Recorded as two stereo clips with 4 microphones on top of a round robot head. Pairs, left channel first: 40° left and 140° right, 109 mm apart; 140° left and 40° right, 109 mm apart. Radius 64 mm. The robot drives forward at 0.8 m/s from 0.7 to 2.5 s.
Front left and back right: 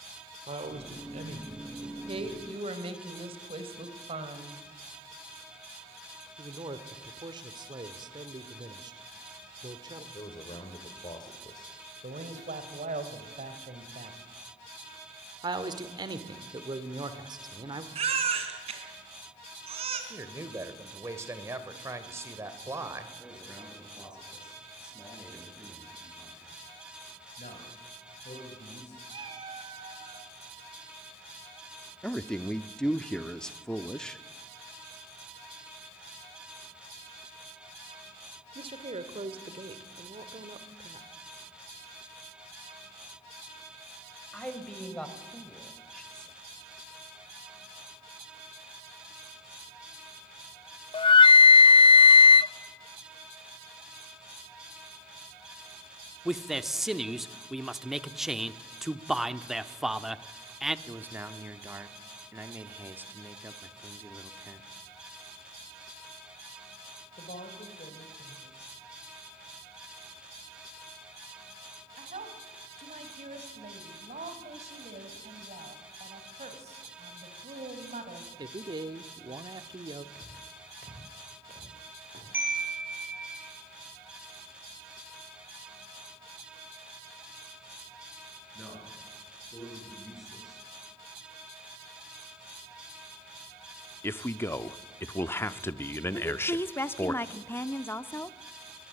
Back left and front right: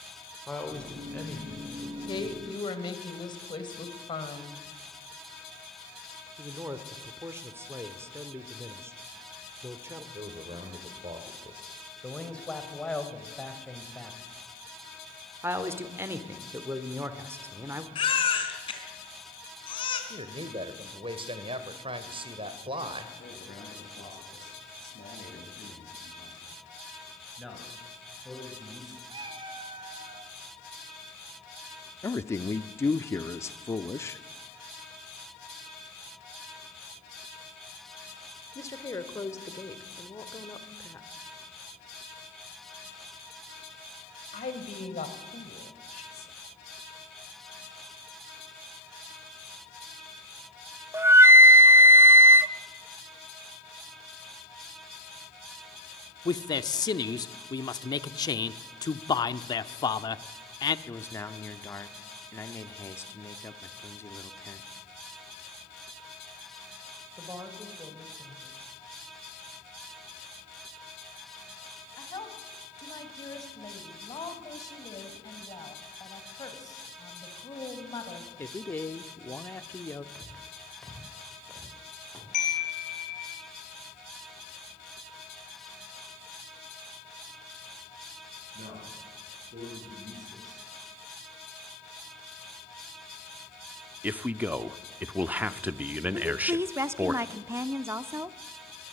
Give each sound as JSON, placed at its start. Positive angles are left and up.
{"t": 0.5, "sound": "a man speaking", "azimuth_deg": -140, "distance_m": 1.9}
{"t": 2.1, "sound": "a woman speaking", "azimuth_deg": -175, "distance_m": 2.5}
{"t": 6.4, "sound": "a man speaking", "azimuth_deg": -100, "distance_m": 1.5}
{"t": 10.1, "sound": "a man speaking", "azimuth_deg": -5, "distance_m": 2.0}
{"t": 12.0, "sound": "a man speaking", "azimuth_deg": -140, "distance_m": 2.5}
{"t": 15.4, "sound": "a man speaking", "azimuth_deg": -100, "distance_m": 1.8}
{"t": 17.9, "sound": "a baby crying", "azimuth_deg": -175, "distance_m": 3.0}
{"t": 20.1, "sound": "a man speaking", "azimuth_deg": -75, "distance_m": 1.8}
{"t": 23.2, "sound": "a man speaking", "azimuth_deg": 135, "distance_m": 7.5}
{"t": 27.4, "sound": "a man speaking", "azimuth_deg": 50, "distance_m": 4.0}
{"t": 29.1, "sound": "a cat meowing", "azimuth_deg": -90, "distance_m": 1.3}
{"t": 32.0, "sound": "a man speaking", "azimuth_deg": 115, "distance_m": 0.7}
{"t": 38.5, "sound": "a woman speaking", "azimuth_deg": -160, "distance_m": 1.8}
{"t": 44.3, "sound": "a man speaking", "azimuth_deg": 120, "distance_m": 2.5}
{"t": 50.9, "sound": "a flute", "azimuth_deg": 20, "distance_m": 0.6}
{"t": 56.2, "sound": "a man speaking", "azimuth_deg": 135, "distance_m": 0.9}
{"t": 60.9, "sound": "a man speaking", "azimuth_deg": 170, "distance_m": 1.3}
{"t": 67.2, "sound": "a woman speaking", "azimuth_deg": 30, "distance_m": 3.0}
{"t": 72.0, "sound": "a woman speaking", "azimuth_deg": -165, "distance_m": 3.0}
{"t": 78.4, "sound": "a man speaking", "azimuth_deg": -160, "distance_m": 0.9}
{"t": 80.2, "sound": "footsteps", "azimuth_deg": -145, "distance_m": 6.0}
{"t": 82.3, "sound": "a chime", "azimuth_deg": 145, "distance_m": 4.0}
{"t": 88.5, "sound": "a man speaking", "azimuth_deg": -50, "distance_m": 9.5}
{"t": 94.0, "sound": "a man speaking", "azimuth_deg": 10, "distance_m": 0.7}
{"t": 96.1, "sound": "a woman speaking", "azimuth_deg": -5, "distance_m": 0.8}